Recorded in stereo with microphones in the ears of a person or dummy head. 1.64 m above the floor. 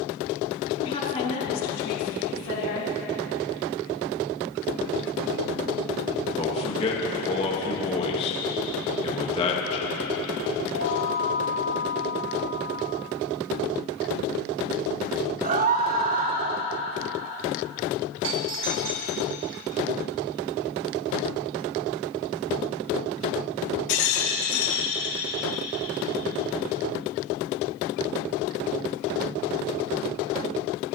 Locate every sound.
0.8 s a woman speaking: 30° left (ahead or behind), 3 m; by 2.9 s 80° left, 4 m
6.4 s a man speaking: 30° left (ahead or behind), 2 m
10.6 s a chime: 50° left (ahead or behind), 3.5 m
15.4 s a scream: 40° right (ahead or behind), 1.5 m
18.2 s a doorbell: 55° right (ahead or behind), 1.0 m
23.9 s a rattle: 70° left (ahead or behind), 2.5 m